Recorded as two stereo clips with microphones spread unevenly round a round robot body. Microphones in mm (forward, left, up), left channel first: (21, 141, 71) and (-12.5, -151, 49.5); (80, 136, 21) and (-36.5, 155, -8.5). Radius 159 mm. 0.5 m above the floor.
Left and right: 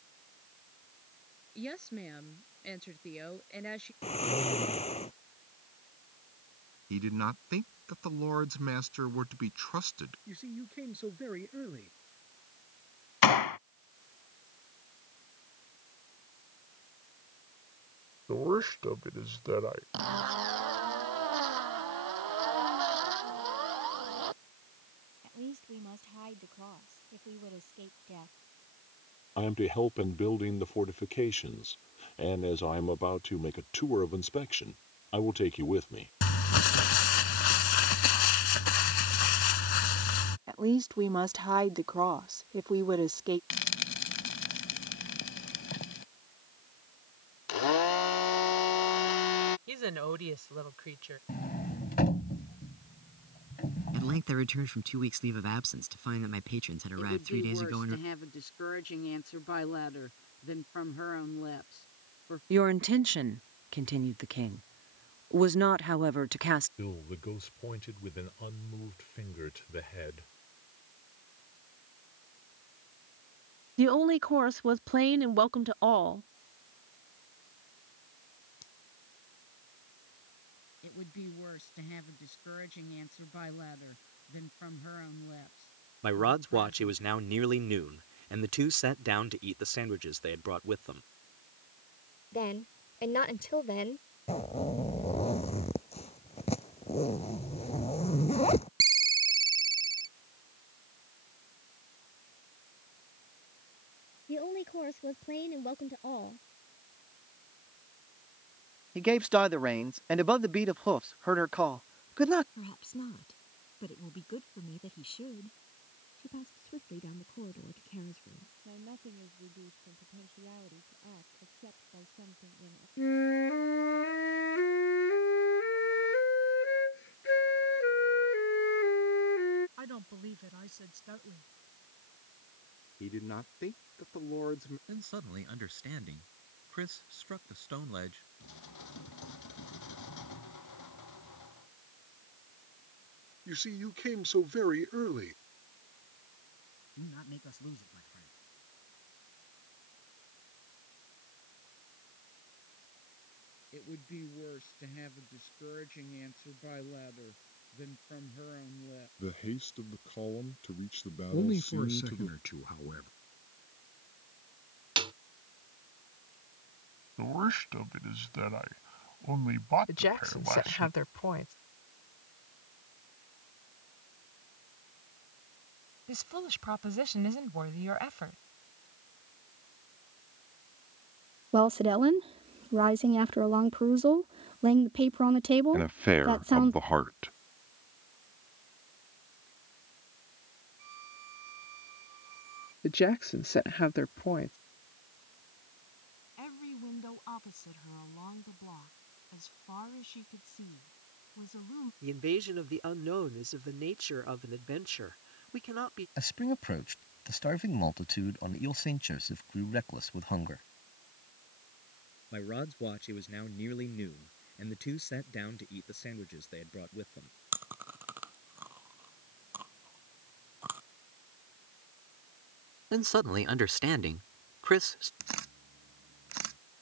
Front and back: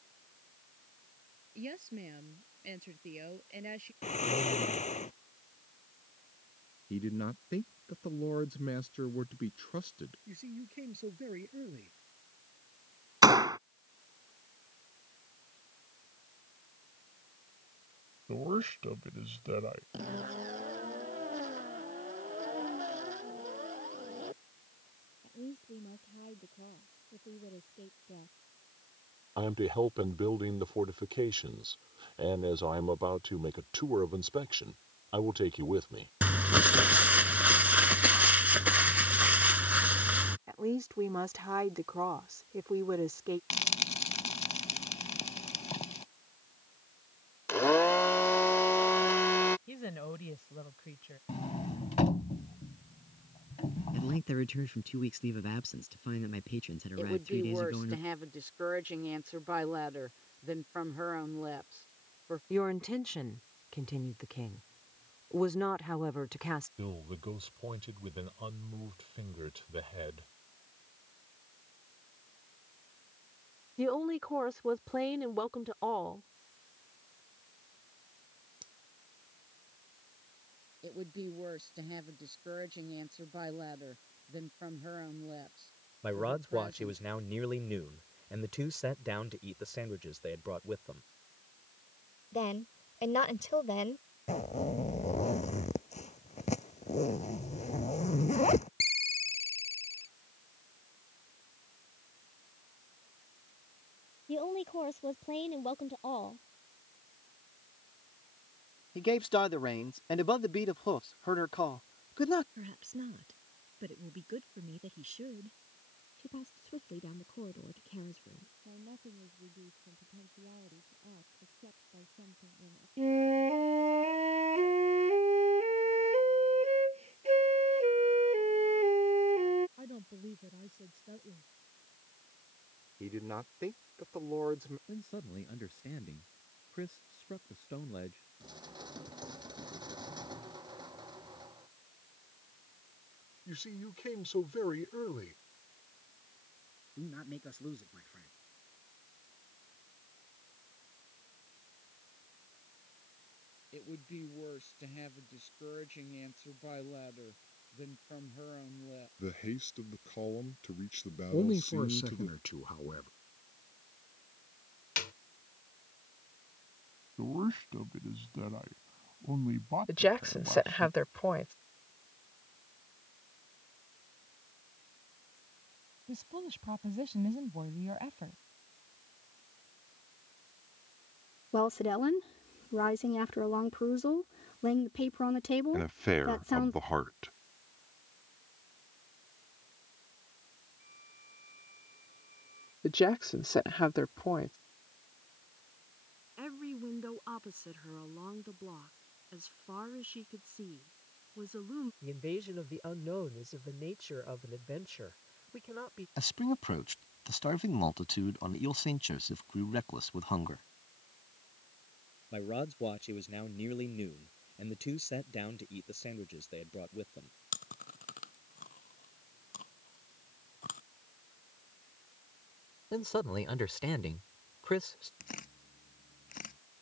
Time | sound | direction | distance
1.6 | a woman speaking | 170° left | ?
4.0 | snoring | 10° left | ?
6.9 | a man speaking | 65° right | ?
10.3 | a man speaking | 175° left | ?
13.2 | a gunshot | 105° left | ?
18.3 | a man speaking | 170° right | ?
19.9 | a zipper | 120° right | ?
25.2 | a woman speaking | 60° right | ?
29.4 | a man speaking | 150° left | ?
36.2 | crumpling | 90° left | ?
40.5 | a woman speaking | 160° right | ?
43.5 | frying | 30° left | ?
47.5 | a blender | 70° left | ?
49.7 | a woman speaking | 65° right | ?
51.3 | a sliding door | 20° left | ?
53.9 | a man speaking | 50° right | ?
57.0 | a woman speaking | 110° left | ?
62.5 | a woman speaking | 110° right | ?
66.8 | a man speaking | 145° left | ?
73.8 | a woman speaking | 110° right | ?
78.6 | a finger snap | 125° left | ?
80.8 | a woman speaking | 115° left | ?
86.0 | a man speaking | 110° right | ?
92.3 | a woman speaking | 20° left | ?
94.3 | a zipper | 10° left | ?
98.8 | a ringtone | 35° right | ?
104.3 | a woman speaking | 20° left | ?
109.0 | a man speaking | 25° right | ?
112.6 | a woman speaking | 155° left | ?
116.2 | a woman speaking | 15° left | ?
118.7 | a woman speaking | 150° right | ?
123.0 | a flute | 140° left | ?
129.8 | a woman speaking | 120° right | ?
133.0 | a man speaking | 120° left | ?
134.9 | a man speaking | 70° right | ?
138.4 | dishes clattering | 115° left | ?
143.5 | a man speaking | 60° right | ?
147.0 | a man speaking | 70° left | ?
153.7 | a woman speaking | 20° left | ?
159.2 | a man speaking | 10° left | ?
161.3 | a man speaking | 25° left | ?
165.0 | a snare drum | 25° right | ?
167.2 | a man speaking | 120° right | ?
169.9 | a woman speaking | 75° left | ?
176.1 | a woman speaking | 130° right | ?
181.5 | a woman speaking | 40° right | ?
185.7 | a man speaking | 160° right | ?
190.8 | a violin | 75° right | ?
192.8 | a woman speaking | 45° left | ?
196.4 | a woman speaking | 95° left | ?
202.0 | a man speaking | 110° right | ?
206.2 | a man speaking | 20° left | ?
212.3 | a man speaking | 25° left | ?
217.5 | chewing | 15° right | ?
222.9 | a man speaking | 75° right | ?
225.2 | a camera shutter | 50° right | ?